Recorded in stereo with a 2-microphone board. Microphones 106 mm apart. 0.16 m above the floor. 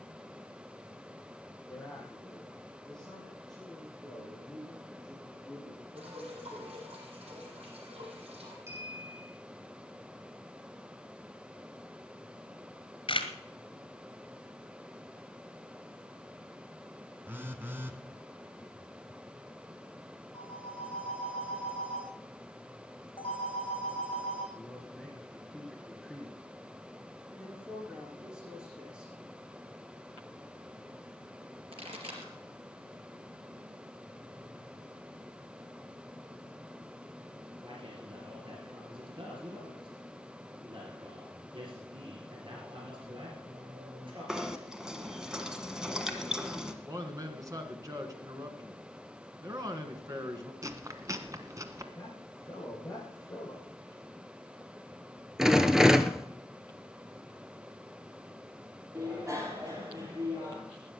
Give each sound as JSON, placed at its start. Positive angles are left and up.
{"t": 1.7, "sound": "a man speaking", "side_deg": 20, "distance_m": 5.0}
{"t": 6.0, "sound": "dripping", "side_deg": -75, "distance_m": 4.0}
{"t": 8.7, "sound": "a clink", "side_deg": -25, "distance_m": 4.0}
{"t": 13.1, "sound": "a camera shutter", "side_deg": 60, "distance_m": 1.7}
{"t": 17.3, "sound": "a phone buzzing", "side_deg": -20, "distance_m": 1.0}
{"t": 20.3, "sound": "a phone ringing", "side_deg": 55, "distance_m": 7.0}
{"t": 24.5, "sound": "a man speaking", "side_deg": 0, "distance_m": 2.5}
{"t": 27.3, "sound": "a woman speaking", "side_deg": -10, "distance_m": 8.5}
{"t": 31.7, "sound": "a pop", "side_deg": -65, "distance_m": 4.0}
{"t": 37.6, "sound": "a man speaking", "side_deg": -50, "distance_m": 3.5}
{"t": 44.3, "sound": "knocking", "side_deg": -5, "distance_m": 1.3}
{"t": 46.8, "sound": "a man speaking", "side_deg": -35, "distance_m": 1.6}
{"t": 50.6, "sound": "chewing", "side_deg": -30, "distance_m": 1.1}
{"t": 52.0, "sound": "a man speaking", "side_deg": 20, "distance_m": 8.5}
{"t": 55.4, "sound": "a rattle", "side_deg": -5, "distance_m": 0.8}
{"t": 59.0, "sound": "a bicycle bell", "side_deg": -30, "distance_m": 3.0}